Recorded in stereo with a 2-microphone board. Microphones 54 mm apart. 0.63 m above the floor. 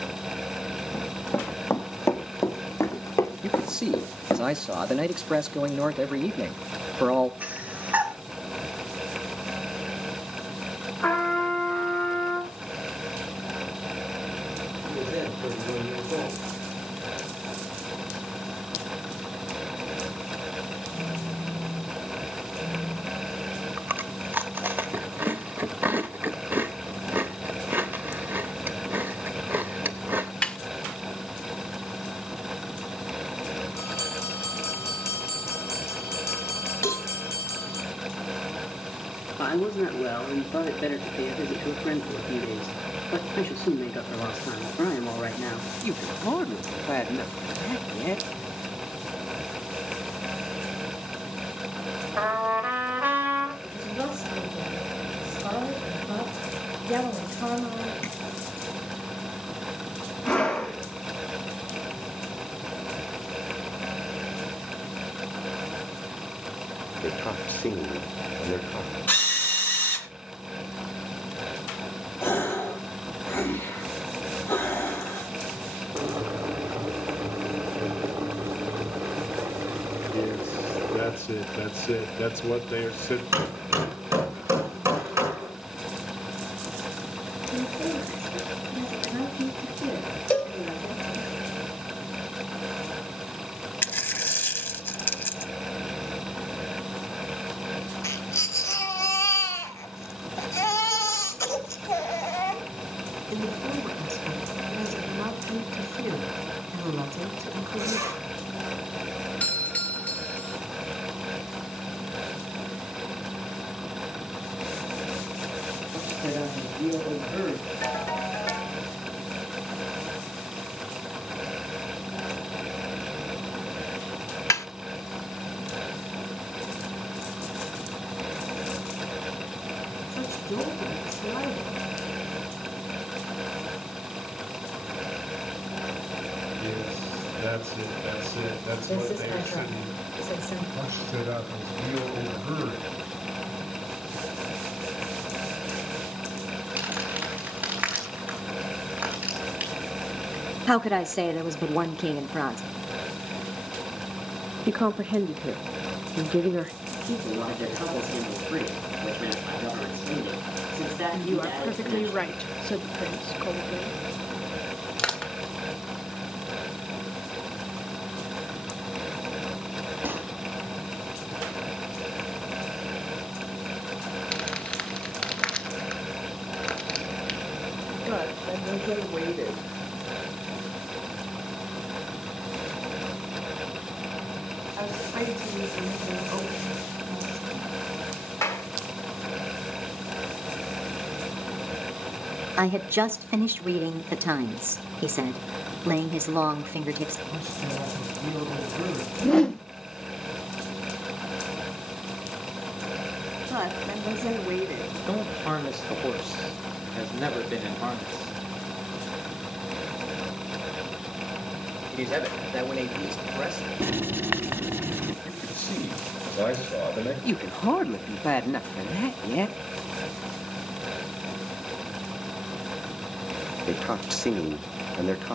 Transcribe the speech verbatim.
You could see, as I saw, the Night Express going north every evening, for all... I wasn't at well and thought it better to pay a visit to a friend for a few days. But I shall soon make up for lost time, for I am all right now. You can hardly be bad enough for that yet. It was lost again. Scarlet and hot, yellow and carmine. They're caught singing when they're caught. That's it, that's it, that's what they are sitting. Insomma, Esther, la settimana più sicura, è arrivata in fondo. In the former aspect, la settimana più sicura, è arrivata in fondo. That I have real overheard. Such documents, arrival. Yes, that's it, that's it, that's this what they are sending. Say something. Much that I have real overheard. How could I say there was but one king in France? You comprehended him in giving her... People wanted their troubles handled free, which meant by government spending. Since that... You are perfectly right, said the prince coldly. But Mademoiselle waited. I was afraid to leave the window open also. I had just finished reading The Times, he said, laying his long fingertips. But Mademoiselle waited. Don't harness the horse. It has never been in harness. It is evident that when a beast presses... You can see, as I saw the next... You can hardly be bad enough for that yet. They talked singing, and they're talking...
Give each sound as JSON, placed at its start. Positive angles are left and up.
{"t": 0.9, "sound": "running footsteps", "side_deg": 40, "distance_m": 2.5}
{"t": 3.4, "sound": "a man speaking", "side_deg": -10, "distance_m": 0.6}
{"t": 7.4, "sound": "breathing", "side_deg": -30, "distance_m": 1.6}
{"t": 11.0, "sound": "a trumpet", "side_deg": 25, "distance_m": 6.5}
{"t": 14.8, "sound": "a man speaking", "side_deg": -50, "distance_m": 9.5}
{"t": 20.7, "sound": "a phone buzzing", "side_deg": -40, "distance_m": 10.0}
{"t": 23.8, "sound": "chewing", "side_deg": -40, "distance_m": 1.2}
{"t": 30.4, "sound": "a snare drum", "side_deg": 25, "distance_m": 0.9}
{"t": 33.8, "sound": "a bell", "side_deg": 60, "distance_m": 2.5}
{"t": 36.8, "sound": "a cowbell", "side_deg": 75, "distance_m": 1.9}
{"t": 39.4, "sound": "a man speaking", "side_deg": 55, "distance_m": 1.4}
{"t": 45.8, "sound": "a man speaking", "side_deg": 45, "distance_m": 0.8}
{"t": 52.2, "sound": "a trumpet", "side_deg": -40, "distance_m": 2.5}
{"t": 53.6, "sound": "a woman speaking", "side_deg": -15, "distance_m": 3.0}
{"t": 58.0, "sound": "tapping", "side_deg": 45, "distance_m": 4.5}
{"t": 60.2, "sound": "a scream", "side_deg": 20, "distance_m": 5.5}
{"t": 67.0, "sound": "a man speaking", "side_deg": 35, "distance_m": 1.1}
{"t": 69.1, "sound": "a drill", "side_deg": 40, "distance_m": 3.0}
{"t": 72.2, "sound": "a gasp", "side_deg": 45, "distance_m": 6.0}
{"t": 76.0, "sound": "boiling", "side_deg": -60, "distance_m": 1.6}
{"t": 80.1, "sound": "a man speaking", "side_deg": 55, "distance_m": 1.8}
{"t": 83.3, "sound": "hammering", "side_deg": -60, "distance_m": 7.0}
{"t": 87.5, "sound": "a woman speaking", "side_deg": -45, "distance_m": 8.5}
{"t": 90.3, "sound": "a cowbell", "side_deg": 30, "distance_m": 2.5}
{"t": 93.8, "sound": "a dropped coin", "side_deg": 40, "distance_m": 0.6}
{"t": 98.0, "sound": "a baby crying", "side_deg": 75, "distance_m": 2.5}
{"t": 103.3, "sound": "a woman speaking", "side_deg": -70, "distance_m": 3.0}
{"t": 107.8, "sound": "a zipper", "side_deg": -80, "distance_m": 6.0}
{"t": 109.4, "sound": "a doorbell", "side_deg": 30, "distance_m": 2.0}
{"t": 115.9, "sound": "a man speaking", "side_deg": -35, "distance_m": 3.5}
{"t": 117.8, "sound": "a ringtone", "side_deg": 65, "distance_m": 4.5}
{"t": 124.5, "sound": "a snare drum", "side_deg": 75, "distance_m": 0.6}
{"t": 130.1, "sound": "a woman speaking", "side_deg": 75, "distance_m": 4.0}
{"t": 136.6, "sound": "a man speaking", "side_deg": -55, "distance_m": 5.0}
{"t": 138.9, "sound": "a woman speaking", "side_deg": 65, "distance_m": 2.5}
{"t": 140.8, "sound": "a man speaking", "side_deg": -65, "distance_m": 3.5}
{"t": 146.8, "sound": "crumpling", "side_deg": -30, "distance_m": 5.0}
{"t": 150.7, "sound": "a woman speaking", "side_deg": 0, "distance_m": 0.5}
{"t": 154.7, "sound": "a woman speaking", "side_deg": -25, "distance_m": 0.6}
{"t": 156.8, "sound": "a man speaking", "side_deg": -35, "distance_m": 7.5}
{"t": 161.1, "sound": "a woman speaking", "side_deg": 20, "distance_m": 0.5}
{"t": 165.0, "sound": "crushing", "side_deg": 20, "distance_m": 1.4}
{"t": 170.0, "sound": "a gunshot", "side_deg": -40, "distance_m": 1.7}
{"t": 174.3, "sound": "crumpling", "side_deg": 20, "distance_m": 1.6}
{"t": 178.1, "sound": "a woman speaking", "side_deg": -30, "distance_m": 2.0}
{"t": 184.8, "sound": "a woman speaking", "side_deg": -70, "distance_m": 2.5}
{"t": 188.4, "sound": "a clap", "side_deg": 75, "distance_m": 2.0}
{"t": 192.6, "sound": "a woman speaking", "side_deg": -45, "distance_m": 0.8}
{"t": 197.3, "sound": "a man speaking", "side_deg": -75, "distance_m": 4.0}
{"t": 199.2, "sound": "a whoosh", "side_deg": 15, "distance_m": 0.7}
{"t": 203.5, "sound": "a woman speaking", "side_deg": -50, "distance_m": 1.3}
{"t": 204.9, "sound": "a man speaking", "side_deg": -10, "distance_m": 1.2}
{"t": 211.9, "sound": "a man speaking", "side_deg": -15, "distance_m": 2.5}
{"t": 213.8, "sound": "writing", "side_deg": -50, "distance_m": 0.6}
{"t": 215.2, "sound": "a man speaking", "side_deg": 35, "distance_m": 8.0}
{"t": 217.2, "sound": "a man speaking", "side_deg": 30, "distance_m": 1.0}
{"t": 223.7, "sound": "a man speaking", "side_deg": -10, "distance_m": 0.8}